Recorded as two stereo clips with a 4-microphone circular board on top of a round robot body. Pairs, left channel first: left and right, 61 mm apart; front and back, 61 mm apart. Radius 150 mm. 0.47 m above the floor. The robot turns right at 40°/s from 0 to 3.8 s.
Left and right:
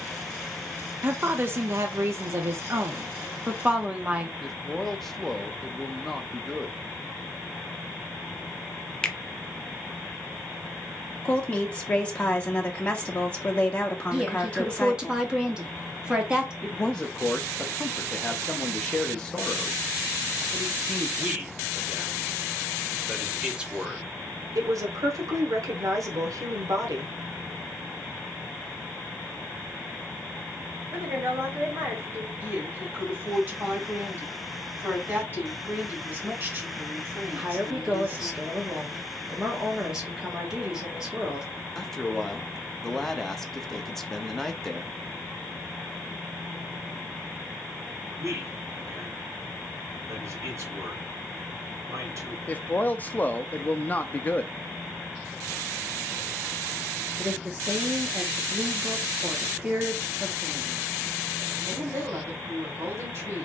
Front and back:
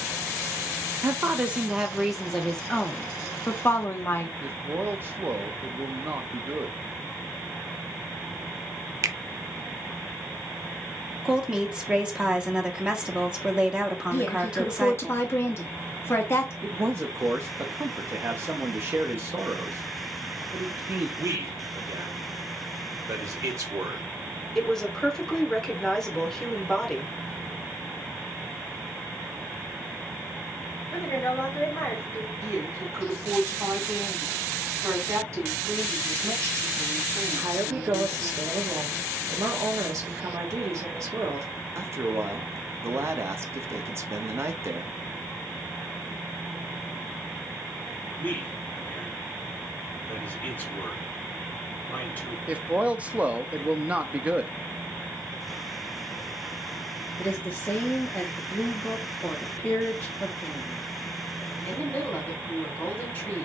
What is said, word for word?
Her father seemed to have reasons of his own for following my If boiled slow, it will not be good. Cold meats, raised pies, and other comestibles were laid out upon the Here he carved could oak afford to sideboard. buy brandy, for at that It was, of course, a comfort to have someone to share his sorrows. But he used we again. That is its word. It was a perfectly recognizable human body. Women are no longer admired for being Here he could afford to buy brandy, for at that date brandy was much cheaper in France. The higher we go as the scale of life, the more onerous become our duties in this world. After a while, the lad asked if they could spend the night there. We again. That is its word. Mine too. If boiled slow, it will not be good. It is the same as the blue book or the spirit of candy. In the middle of it grew a golden tree.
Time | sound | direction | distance
1.0 | a woman speaking | 140° right | 1.0 m
4.4 | a man speaking | 170° left | 0.8 m
9.0 | a finger snap | 165° left | 0.8 m
11.2 | a woman speaking | 130° left | 1.4 m
14.1 | a woman speaking | 20° right | 1.7 m
16.6 | a man speaking | 160° left | 1.0 m
21.2 | a man speaking | 160° right | 2 m
24.6 | a woman speaking | 85° right | 1.7 m
30.9 | a woman speaking | 50° right | 3 m
32.4 | a woman speaking | 150° right | 3 m
37.3 | a woman speaking | 170° right | 2 m
41.8 | a man speaking | 170° left | 1.1 m
48.2 | a man speaking | 60° right | 3 m
52.5 | a man speaking | 130° left | 0.9 m
57.2 | a woman speaking | 55° right | 1.5 m
61.6 | a woman speaking | 70° right | 3 m